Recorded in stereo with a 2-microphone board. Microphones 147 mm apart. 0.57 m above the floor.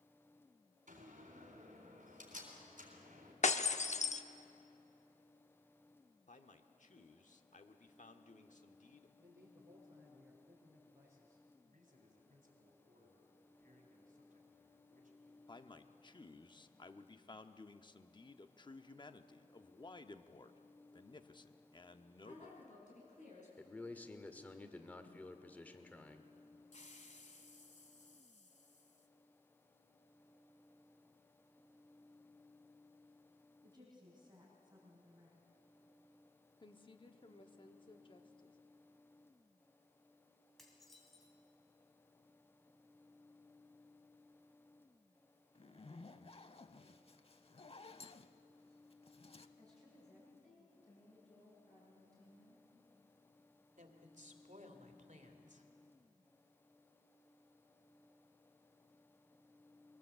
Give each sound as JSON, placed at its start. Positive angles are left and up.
{"t": 0.9, "sound": "a door slam", "side_deg": -60, "distance_m": 4.0}
{"t": 3.4, "sound": "breaking glass", "side_deg": 55, "distance_m": 0.7}
{"t": 6.3, "sound": "a man speaking", "side_deg": 60, "distance_m": 1.1}
{"t": 9.2, "sound": "a man speaking", "side_deg": -20, "distance_m": 4.5}
{"t": 11.7, "sound": "a man speaking", "side_deg": -65, "distance_m": 3.5}
{"t": 15.5, "sound": "a man speaking", "side_deg": 30, "distance_m": 0.8}
{"t": 22.2, "sound": "a woman speaking", "side_deg": 55, "distance_m": 5.5}
{"t": 23.6, "sound": "a man speaking", "side_deg": 10, "distance_m": 1.4}
{"t": 26.7, "sound": "a hiss", "side_deg": 55, "distance_m": 1.2}
{"t": 33.6, "sound": "a woman speaking", "side_deg": -25, "distance_m": 4.5}
{"t": 36.6, "sound": "a woman speaking", "side_deg": 35, "distance_m": 1.1}
{"t": 40.6, "sound": "dishes clattering", "side_deg": 0, "distance_m": 3.0}
{"t": 45.5, "sound": "a zipper", "side_deg": 40, "distance_m": 0.6}
{"t": 49.6, "sound": "a woman speaking", "side_deg": 45, "distance_m": 8.5}
{"t": 53.8, "sound": "a woman speaking", "side_deg": -55, "distance_m": 1.9}